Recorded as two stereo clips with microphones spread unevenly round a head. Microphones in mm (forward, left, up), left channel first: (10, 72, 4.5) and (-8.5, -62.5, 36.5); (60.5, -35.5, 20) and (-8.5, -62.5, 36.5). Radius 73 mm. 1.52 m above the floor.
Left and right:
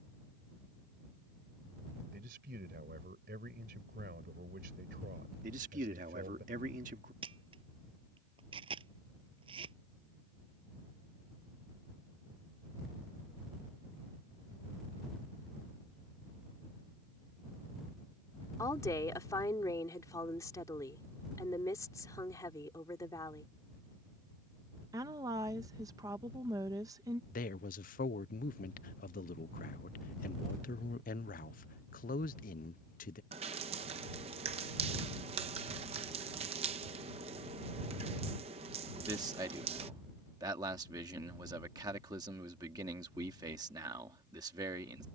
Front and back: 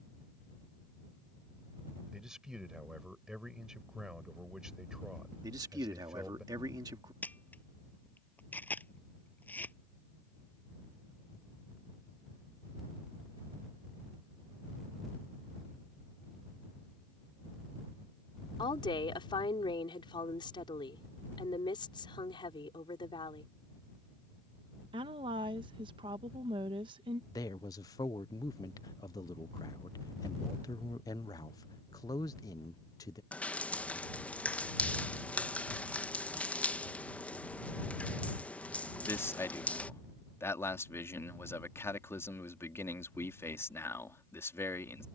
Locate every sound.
2.1 s a man speaking: 80° right
5.4 s a man speaking: 130° right
7.2 s a camera shutter: 45° right
18.6 s a woman speaking: 10° left
24.9 s a woman speaking: 165° right
27.3 s a man speaking: 65° left
33.3 s dripping: 50° right
39.0 s a man speaking: 35° right